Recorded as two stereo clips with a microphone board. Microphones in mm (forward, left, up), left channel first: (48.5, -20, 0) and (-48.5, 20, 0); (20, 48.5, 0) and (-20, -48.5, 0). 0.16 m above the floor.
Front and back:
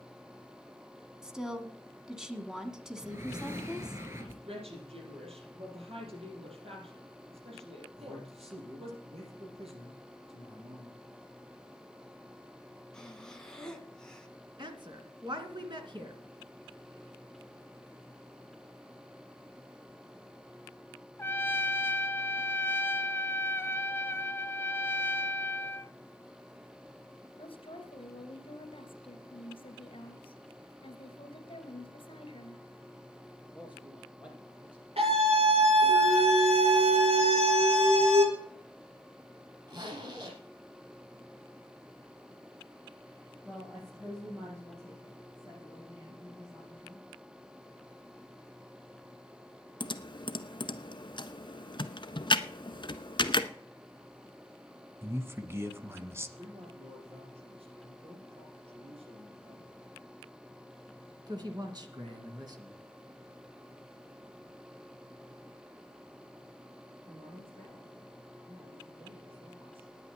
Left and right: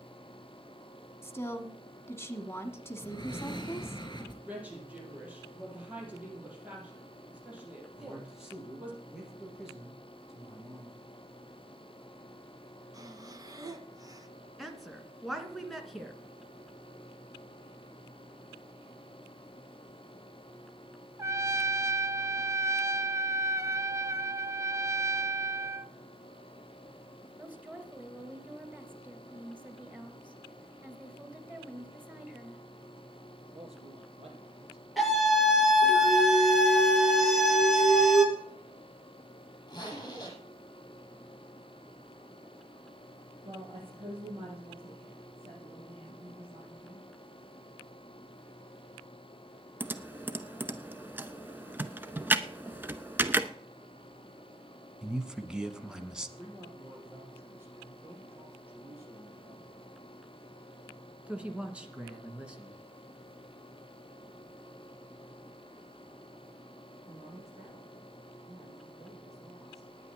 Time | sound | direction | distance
1.2 | a woman speaking | 80° left | 1.2 m
3.0 | breathing | 100° left | 3 m
4.4 | a woman speaking | 175° left | 4.5 m
8.0 | a man speaking | 165° left | 5.5 m
12.9 | breathing | 100° right | 1.4 m
14.6 | a woman speaking | 155° left | 1.9 m
21.2 | a trumpet | 75° right | 0.6 m
27.4 | a woman speaking | 40° right | 2.5 m
33.5 | a man speaking | 125° right | 4.5 m
35.0 | a scream | 160° left | 3.5 m
39.7 | a zipper | 120° left | 4.5 m
43.4 | a woman speaking | 135° right | 6 m
49.8 | typing on a keyboard | 45° right | 0.7 m
55.0 | a man speaking | 175° left | 1.1 m
56.4 | a man speaking | straight behind | 5.5 m
61.3 | a man speaking | 175° left | 2 m
67.1 | a woman speaking | 175° right | 8.5 m